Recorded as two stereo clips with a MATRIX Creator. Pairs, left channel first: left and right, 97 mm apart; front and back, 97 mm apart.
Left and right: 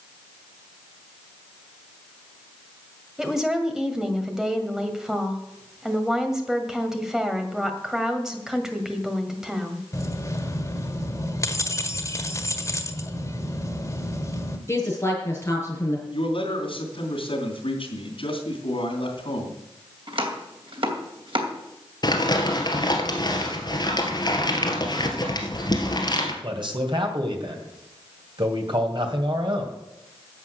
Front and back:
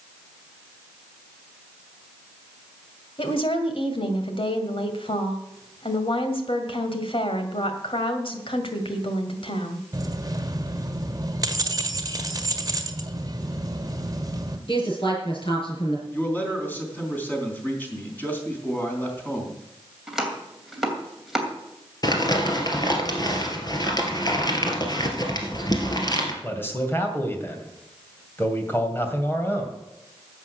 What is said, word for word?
It was early evening of a day in the late fall, and the Winesburg County Fair had brought crowds of country people into town. Jesus liked Miss Thompson from the... Your letter of September seventh reached me just before I left home. Let us live happily then, though we call nothing our own.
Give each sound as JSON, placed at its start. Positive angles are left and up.
{"t": 3.2, "sound": "a woman speaking", "azimuth_deg": -5, "distance_m": 2.0}
{"t": 9.9, "sound": "keys jangling", "azimuth_deg": 140, "distance_m": 1.3}
{"t": 14.7, "sound": "a woman speaking", "azimuth_deg": 25, "distance_m": 6.5}
{"t": 16.1, "sound": "a man speaking", "azimuth_deg": 70, "distance_m": 3.5}
{"t": 20.1, "sound": "chopping", "azimuth_deg": -95, "distance_m": 2.5}
{"t": 22.0, "sound": "crumpling", "azimuth_deg": 45, "distance_m": 2.5}
{"t": 26.4, "sound": "a man speaking", "azimuth_deg": -65, "distance_m": 2.0}